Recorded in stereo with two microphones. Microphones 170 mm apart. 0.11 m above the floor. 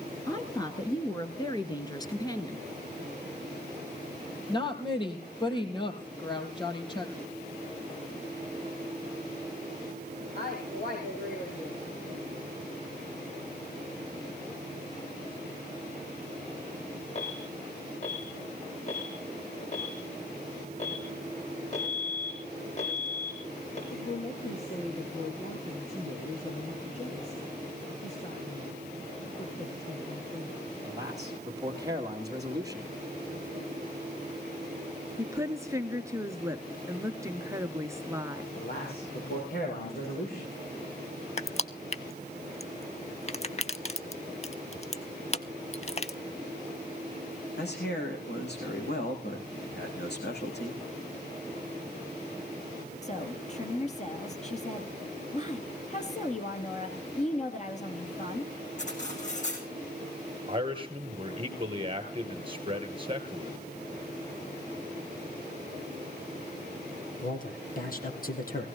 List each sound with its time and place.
0.3 s a woman speaking: 20° left (ahead or behind), 1.4 m
4.5 s a woman speaking: 25° left (ahead or behind), 4 m
10.3 s a woman speaking: 60° left (ahead or behind), 4 m
17.1 s an alarm: 40° left (ahead or behind), 6 m
23.9 s a woman speaking: 40° left (ahead or behind), 3 m
30.8 s a man speaking: 20° right (ahead or behind), 2.5 m
35.2 s a woman speaking: 15° right (ahead or behind), 1.2 m
38.5 s a man speaking: 65° left (ahead or behind), 6 m
41.4 s crushing: 40° left (ahead or behind), 0.6 m
47.6 s a man speaking: 70° left (ahead or behind), 6 m
53.0 s a woman speaking: 40° left (ahead or behind), 2 m
58.8 s cutlery clinking: 45° left (ahead or behind), 4 m
60.5 s a man speaking: 30° right (ahead or behind), 2.5 m
67.2 s a man speaking: 55° left (ahead or behind), 3 m